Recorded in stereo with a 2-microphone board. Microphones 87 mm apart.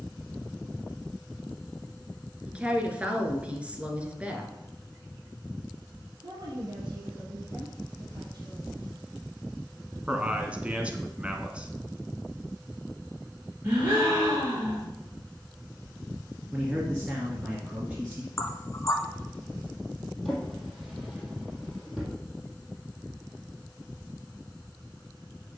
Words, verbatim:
He carried a fowling piece slung at his back. What will you now take to believe them? Replied Shirley. Her eyes danced with malice. When he heard the sound of my approach, he ceased.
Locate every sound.
2.5 s a woman speaking: 15° right (ahead or behind), 1.8 m
6.2 s a woman speaking: 50° right (ahead or behind), 3 m
10.1 s a man speaking: 15° right (ahead or behind), 1.2 m
13.6 s a gasp: 30° right (ahead or behind), 5 m
16.5 s a man speaking: 15° right (ahead or behind), 2 m
18.4 s knocking: 35° left (ahead or behind), 1.2 m
20.2 s a drawer: centre (ahead or behind), 3 m